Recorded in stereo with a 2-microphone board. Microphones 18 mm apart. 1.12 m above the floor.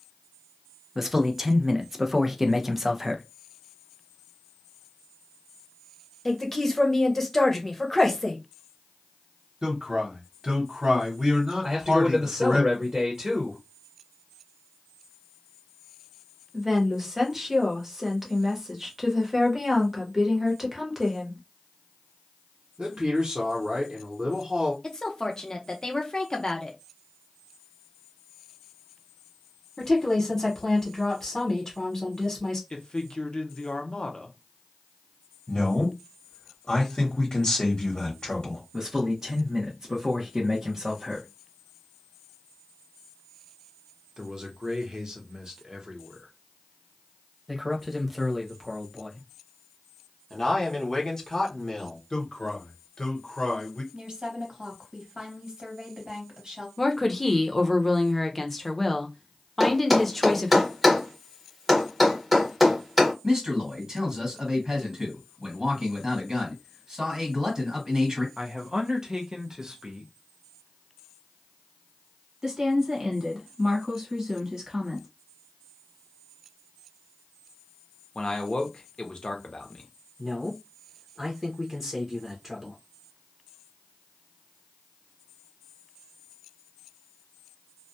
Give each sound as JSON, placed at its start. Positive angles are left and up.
{"t": 0.9, "sound": "a man speaking", "side_deg": -20, "distance_m": 0.5}
{"t": 6.2, "sound": "a woman speaking", "side_deg": 10, "distance_m": 0.8}
{"t": 9.6, "sound": "a man speaking", "side_deg": -40, "distance_m": 1.0}
{"t": 11.6, "sound": "a man speaking", "side_deg": -45, "distance_m": 1.1}
{"t": 16.5, "sound": "a woman speaking", "side_deg": -20, "distance_m": 0.8}
{"t": 22.8, "sound": "a man speaking", "side_deg": -55, "distance_m": 0.9}
{"t": 24.8, "sound": "a woman speaking", "side_deg": 40, "distance_m": 0.7}
{"t": 29.8, "sound": "a woman speaking", "side_deg": 25, "distance_m": 0.9}
{"t": 32.7, "sound": "a man speaking", "side_deg": 55, "distance_m": 0.6}
{"t": 35.5, "sound": "a man speaking", "side_deg": 50, "distance_m": 1.0}
{"t": 38.7, "sound": "a man speaking", "side_deg": -25, "distance_m": 0.8}
{"t": 44.2, "sound": "a man speaking", "side_deg": -45, "distance_m": 0.9}
{"t": 47.5, "sound": "a man speaking", "side_deg": -10, "distance_m": 0.8}
{"t": 50.3, "sound": "a man speaking", "side_deg": 30, "distance_m": 0.9}
{"t": 52.1, "sound": "a man speaking", "side_deg": 40, "distance_m": 1.0}
{"t": 53.9, "sound": "a woman speaking", "side_deg": -60, "distance_m": 1.1}
{"t": 56.8, "sound": "a woman speaking", "side_deg": 10, "distance_m": 0.6}
{"t": 59.6, "sound": "a thud", "side_deg": -5, "distance_m": 1.0}
{"t": 63.2, "sound": "a man speaking", "side_deg": -45, "distance_m": 1.3}
{"t": 68.4, "sound": "a man speaking", "side_deg": -40, "distance_m": 0.5}
{"t": 72.4, "sound": "a woman speaking", "side_deg": -40, "distance_m": 1.4}
{"t": 78.2, "sound": "a man speaking", "side_deg": 60, "distance_m": 0.7}
{"t": 80.2, "sound": "a man speaking", "side_deg": -10, "distance_m": 0.7}